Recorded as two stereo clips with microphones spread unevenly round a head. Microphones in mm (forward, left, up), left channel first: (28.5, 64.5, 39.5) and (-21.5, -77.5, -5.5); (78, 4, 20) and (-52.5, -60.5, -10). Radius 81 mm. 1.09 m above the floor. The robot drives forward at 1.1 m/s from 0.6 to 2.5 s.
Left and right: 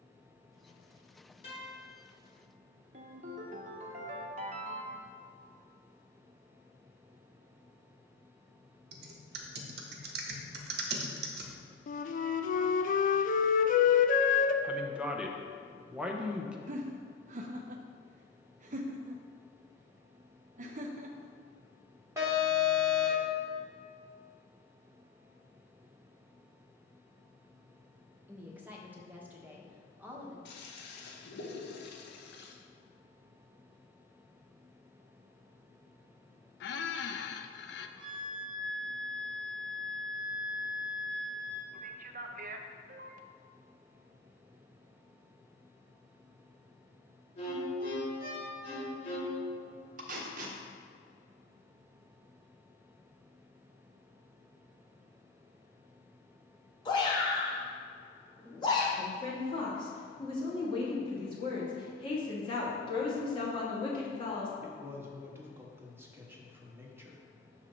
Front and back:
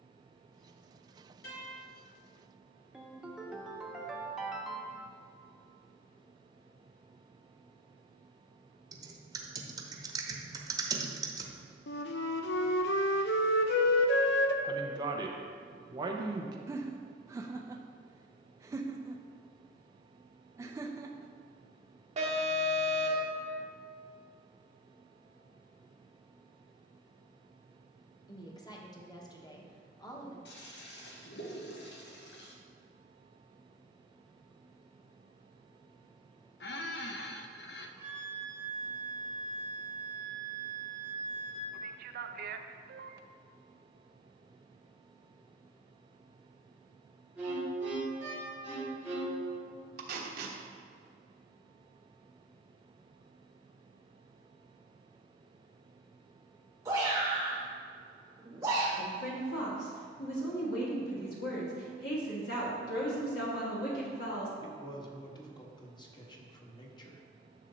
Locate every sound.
1.4 s a guitar: 20° left, 3 m
2.9 s a ringtone: 60° right, 0.9 m
8.9 s typing on a keyboard: 85° right, 1.1 m
11.9 s a flute: 25° left, 0.6 m
14.6 s a man speaking: 170° right, 0.9 m
16.7 s laughter: 90° right, 0.5 m
22.2 s an alarm: 165° right, 1.9 m
28.3 s a woman speaking: 40° right, 1.4 m
30.4 s a toilet flushing: 50° left, 1.1 m
36.6 s a squeak: 55° left, 0.6 m
38.0 s a flute: 130° left, 2.5 m
41.7 s a man speaking: 140° right, 0.7 m
47.4 s a violin: 125° left, 2 m
50.0 s tape being pulled: 145° right, 1.2 m
56.9 s a shout: 135° left, 2.5 m
59.0 s a woman speaking: 10° left, 1.7 m
64.6 s a man speaking: 35° right, 1.4 m